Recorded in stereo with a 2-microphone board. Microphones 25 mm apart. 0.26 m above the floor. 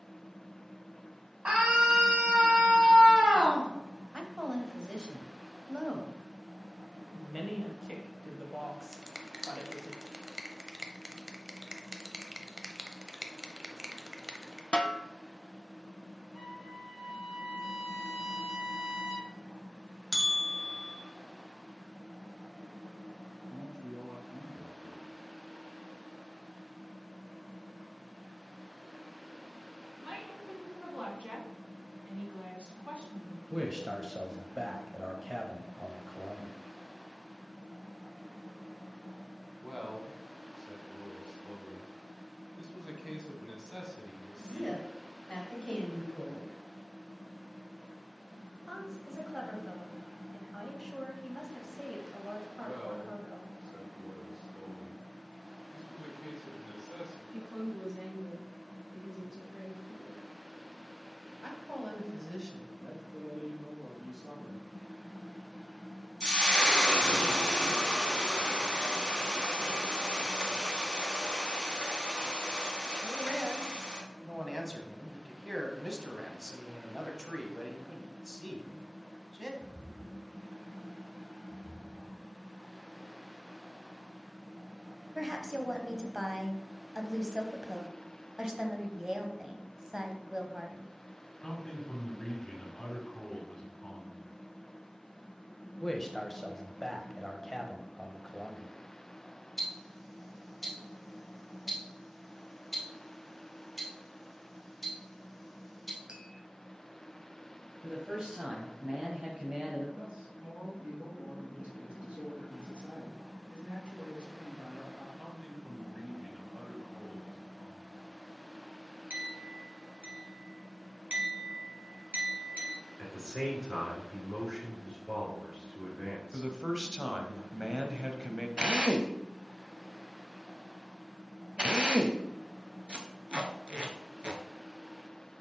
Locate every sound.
1.4 s a scream: 45° right (ahead or behind), 2.5 m
4.1 s a woman speaking: 30° right (ahead or behind), 1.1 m
7.1 s a woman speaking: centre (ahead or behind), 1.3 m
8.9 s a finger snap: 20° right (ahead or behind), 0.8 m
14.7 s a snare drum: 40° left (ahead or behind), 0.5 m
16.3 s a trumpet: 40° right (ahead or behind), 3 m
20.1 s a bell: 5° right (ahead or behind), 1.2 m
23.5 s a man speaking: 60° right (ahead or behind), 2.5 m
30.0 s a woman speaking: 55° right (ahead or behind), 2.5 m
33.5 s a man speaking: 15° right (ahead or behind), 0.9 m
39.6 s a man speaking: 30° right (ahead or behind), 1.3 m
44.4 s a woman speaking: 30° left (ahead or behind), 1.7 m
48.7 s a woman speaking: 20° left (ahead or behind), 1.6 m
52.6 s a man speaking: 15° left (ahead or behind), 1.9 m
57.3 s a woman speaking: 15° right (ahead or behind), 2.5 m
61.4 s a woman speaking: 15° right (ahead or behind), 1.6 m
62.7 s a man speaking: 15° right (ahead or behind), 2.5 m
66.2 s frying: 35° left (ahead or behind), 1.1 m
73.0 s a man speaking: 10° right (ahead or behind), 1.4 m
79.6 s footsteps: 10° right (ahead or behind), 0.7 m; by 82.2 s 85° right, 2 m
85.2 s a woman speaking: 20° right (ahead or behind), 1.1 m
91.4 s a man speaking: 15° left (ahead or behind), 1.7 m
95.8 s a man speaking: 10° left (ahead or behind), 1.0 m
99.6 s ticking: centre (ahead or behind), 1.9 m
106.1 s tapping: 35° right (ahead or behind), 1.6 m
107.8 s a man speaking: 35° right (ahead or behind), 1.2 m
110.0 s a man speaking: 55° right (ahead or behind), 3.5 m
115.2 s a man speaking: 25° right (ahead or behind), 2 m
119.1 s a clink: 65° right (ahead or behind), 1.8 m
123.0 s a man speaking: 30° right (ahead or behind), 3 m
126.3 s a man speaking: 30° right (ahead or behind), 1.0 m
128.6 s a drill: 40° right (ahead or behind), 0.7 m
132.9 s tape being pulled: 35° right (ahead or behind), 0.9 m